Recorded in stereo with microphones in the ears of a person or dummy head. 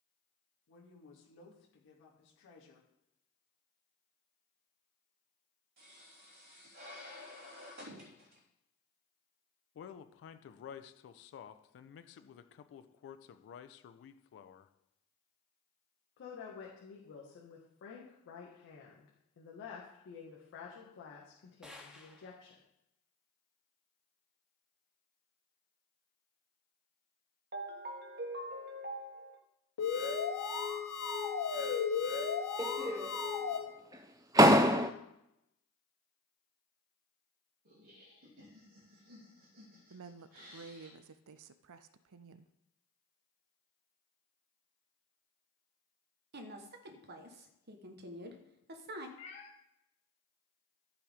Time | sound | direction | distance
0.7 | a woman speaking | 65° left (ahead or behind) | 2.5 m
5.8 | a pop | 50° right (ahead or behind) | 3.5 m
9.8 | a man speaking | 60° left (ahead or behind) | 0.9 m
16.2 | a woman speaking | 60° left (ahead or behind) | 1.8 m
21.6 | a gunshot | 5° right (ahead or behind) | 1.2 m
27.5 | a ringtone | 50° right (ahead or behind) | 1.4 m
29.8 | an alarm | 70° left (ahead or behind) | 3 m
32.6 | a door slam | 20° right (ahead or behind) | 0.5 m
37.6 | laughter | 70° right (ahead or behind) | 3 m
39.9 | a woman speaking | 75° right (ahead or behind) | 0.5 m
46.3 | a woman speaking | 55° right (ahead or behind) | 1.3 m
49.2 | a cat meowing | 35° left (ahead or behind) | 1.6 m